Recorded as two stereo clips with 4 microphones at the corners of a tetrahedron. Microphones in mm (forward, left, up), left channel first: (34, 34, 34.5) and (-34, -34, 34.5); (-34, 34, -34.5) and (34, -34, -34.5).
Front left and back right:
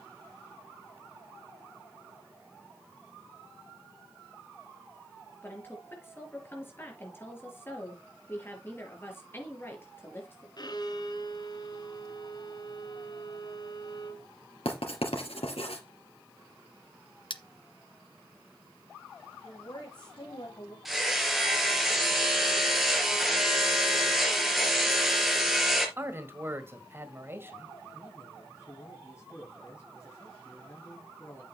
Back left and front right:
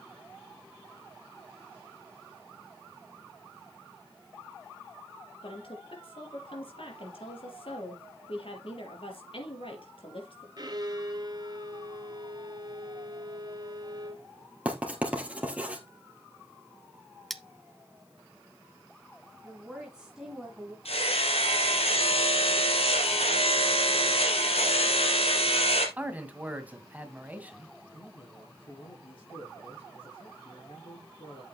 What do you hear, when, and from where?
5.4 s a woman speaking: 115° left, 4.5 m
10.6 s a violin: straight ahead, 1.1 m
14.7 s writing: 35° left, 2.5 m
17.3 s cutlery clinking: 45° left, 0.8 m
19.4 s a woman speaking: 40° left, 2.0 m
20.9 s hammering: 135° left, 3.5 m
26.0 s a man speaking: 100° right, 1.7 m
27.9 s a man speaking: 105° left, 5 m